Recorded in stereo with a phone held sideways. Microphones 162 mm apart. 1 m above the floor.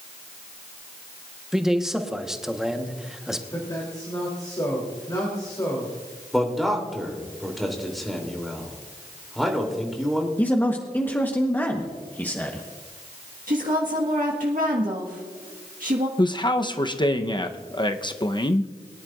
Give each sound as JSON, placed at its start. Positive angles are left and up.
{"t": 1.5, "sound": "a man speaking", "side_deg": -5, "distance_m": 1.2}
{"t": 3.5, "sound": "a man speaking", "side_deg": 25, "distance_m": 3.0}
{"t": 6.3, "sound": "a man speaking", "side_deg": 0, "distance_m": 3.0}
{"t": 10.4, "sound": "a man speaking", "side_deg": 10, "distance_m": 1.1}
{"t": 13.5, "sound": "a woman speaking", "side_deg": -55, "distance_m": 1.5}
{"t": 16.2, "sound": "a man speaking", "side_deg": 30, "distance_m": 0.8}